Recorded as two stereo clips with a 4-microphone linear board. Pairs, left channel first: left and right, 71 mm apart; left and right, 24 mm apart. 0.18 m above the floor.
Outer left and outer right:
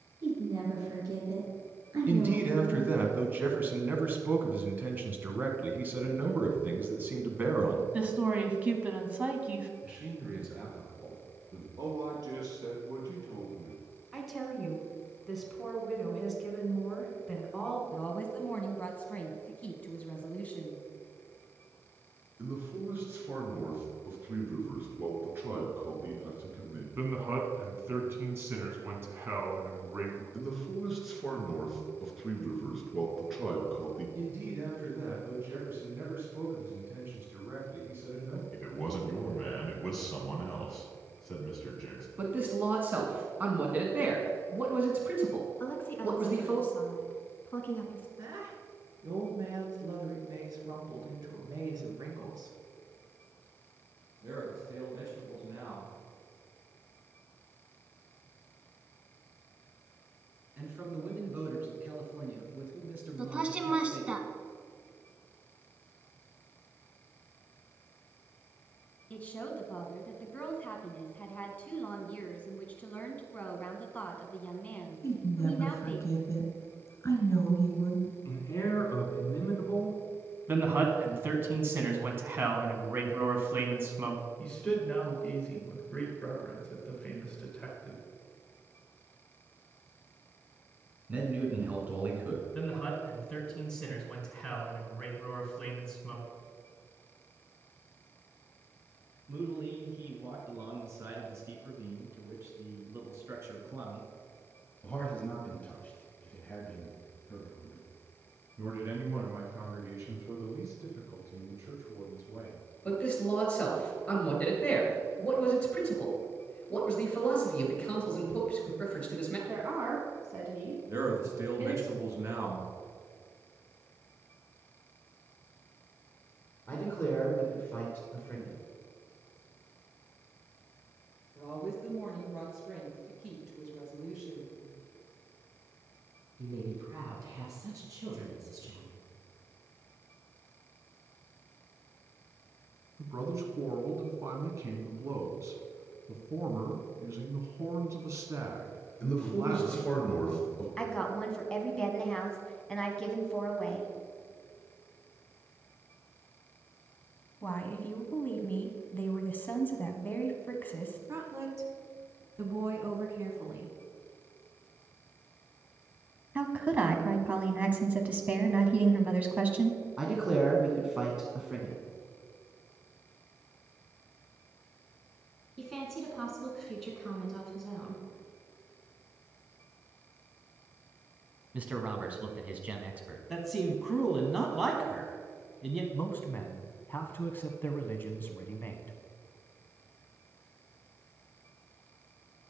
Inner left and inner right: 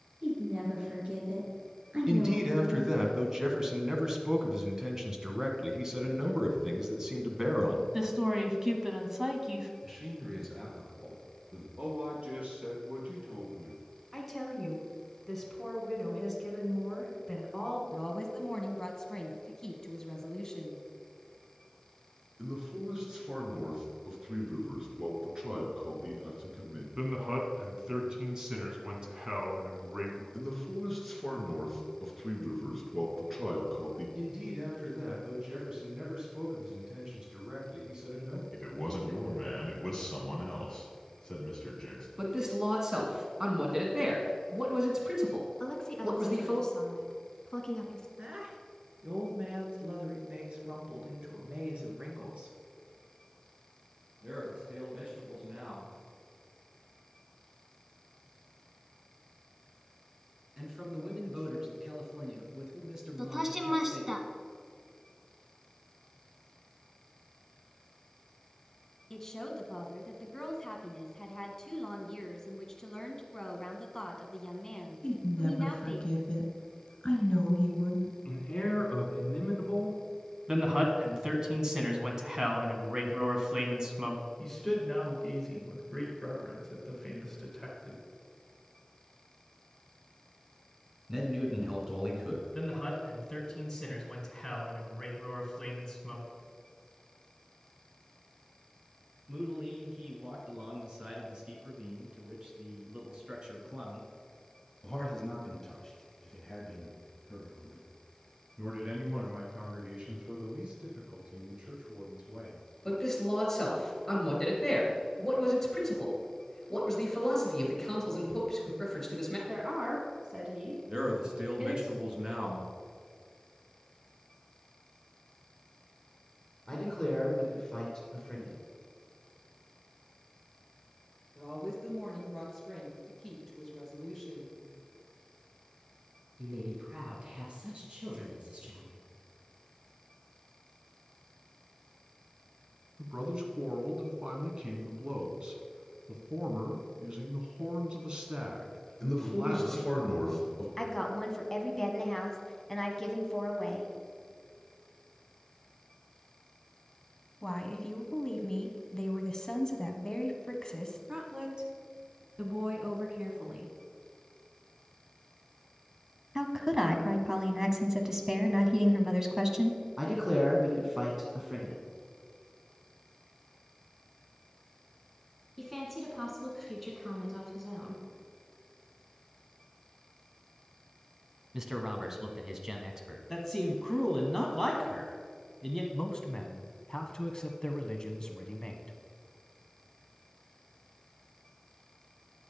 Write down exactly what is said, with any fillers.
He'd never forgive it. I know. Indeed, after that, though Jefferson never spoke of his intentions directly, he said a number of things that seemed to bear on them. The story of Cupid and Psyche. Machinery is applicable. Oh, I just said what you told me. I tell you, this poor widow has given more than all. But always the morning brought strength to keep to his resolution. In the forests far north of Three Rivers dwelt a tribe called the Atikamekw. Then the hut and thirteen sinners went to hell in a great... In the forests far north of Three Rivers dwelt the tribe called the... Indeed, after that, though Jefferson never spoke of his intentions directly, he said a number... It wasn't your man, it was someone else, said Mister Jinks. But this law itself, on what did it bear? What was its principle? Alexei what was the philo... Plucking up his... Ah! The old man's leathery face rumpled into a maze of wrinkles. There are the stale vegetables now. And from the women voters of California with whom Mister Muhammad... It showed the father that the girl's happiness had had two long years in which to learn to grow around the thought of the young man. He'd never he now forgive it. I know he wouldn't. An air of inimitable... Then the hut and thirteen sinners went to hell in a great roar of flame and smoke. He stood now gazing with great reverence at the famous detective. Ned Newton helped all he could. Then the hut and thirteen sinners went to hell in a great roar of flame and smoke. Moodily, he walked along the side of the steep ravine to which the little structure clung. The heart has not been touched, if it had been perfectly. Nor did anyone in my congregation feel the least difficulty in the churchwarden's way. But this law itself, on what did it bear? What was its principle? What was the philosophy of the councils and popes with reference to this matter? There are, said he. There are the stale vegetables now. I declare we could fight a friendly. Always the morning brought strength to keep to his resolution. You may be proud to have such children, Missus Jones. The brothers quarreled and finally came to blows. The former using the horns of a stag. In the forests far north of... I've got one for every bed in the house, and I've given four away. Why, if you will believe me, they were the sons of that very Phrixus, Rutland, the boy over carefully. How could I? Cried Polly in accents of despair, not heeding her mother's question. I declare we could fight a frigate. He fancied a possible future comment of his own. Mister Roberts looked at his gem expert. That seemed cruel and not like her. And yet most men have to accept their religions ready-made.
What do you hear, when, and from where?
0.2 s a woman speaking: 60° right (ahead or behind), 3.5 m
2.1 s a man speaking: 25° right (ahead or behind), 1.4 m
7.9 s a woman speaking: 20° right (ahead or behind), 1.2 m
9.8 s a man speaking: 15° right (ahead or behind), 3.5 m
11.8 s a man speaking: 70° right (ahead or behind), 3.5 m
14.1 s a woman speaking: centre (ahead or behind), 2 m
17.9 s a woman speaking: 20° left (ahead or behind), 1.3 m
22.4 s a man speaking: 30° right (ahead or behind), 2.5 m
26.9 s a man speaking: 35° right (ahead or behind), 2 m
30.3 s a man speaking: centre (ahead or behind), 2.5 m
34.1 s a man speaking: 35° right (ahead or behind), 1.8 m
38.5 s a man speaking: 5° left (ahead or behind), 1.7 m
42.2 s a man speaking: 25° right (ahead or behind), 1.5 m
45.6 s a woman speaking: 30° left (ahead or behind), 1.6 m
48.2 s a woman speaking: 60° right (ahead or behind), 2.5 m
54.2 s a man speaking: 55° right (ahead or behind), 3.5 m
60.6 s a man speaking: 25° right (ahead or behind), 2.5 m
63.2 s a woman speaking: 15° right (ahead or behind), 1.3 m
69.1 s a woman speaking: 20° left (ahead or behind), 1.4 m
75.0 s a woman speaking: 45° left (ahead or behind), 2.5 m
78.2 s a man speaking: 50° left (ahead or behind), 2.5 m
80.5 s a man speaking: 30° right (ahead or behind), 1.6 m
84.4 s a man speaking: 10° left (ahead or behind), 3.5 m
91.1 s a man speaking: 20° right (ahead or behind), 2.5 m
92.5 s a man speaking: 10° left (ahead or behind), 2 m
99.3 s a man speaking: 40° right (ahead or behind), 2.5 m
104.8 s a man speaking: 15° left (ahead or behind), 3.5 m
108.6 s a man speaking: 45° right (ahead or behind), 3 m
112.8 s a man speaking: 15° left (ahead or behind), 3.5 m
119.5 s a woman speaking: 40° right (ahead or behind), 1.3 m
120.9 s a man speaking: 45° right (ahead or behind), 2 m
126.7 s a man speaking: 15° left (ahead or behind), 3 m
131.3 s a woman speaking: 10° right (ahead or behind), 3.5 m
136.4 s a woman speaking: 55° right (ahead or behind), 2.5 m
143.0 s a man speaking: 45° right (ahead or behind), 1.7 m
149.0 s a man speaking: 10° left (ahead or behind), 3.5 m
150.8 s a woman speaking: 10° left (ahead or behind), 1.5 m
157.4 s a woman speaking: 25° left (ahead or behind), 1.0 m
161.1 s a woman speaking: 45° right (ahead or behind), 1.6 m
166.3 s a woman speaking: 20° right (ahead or behind), 1.0 m
170.0 s a man speaking: 10° right (ahead or behind), 1.3 m
175.6 s a woman speaking: 5° left (ahead or behind), 2 m
181.5 s a man speaking: 20° right (ahead or behind), 1.1 m
183.3 s a man speaking: centre (ahead or behind), 1.1 m
185.9 s a man speaking: 30° left (ahead or behind), 1.1 m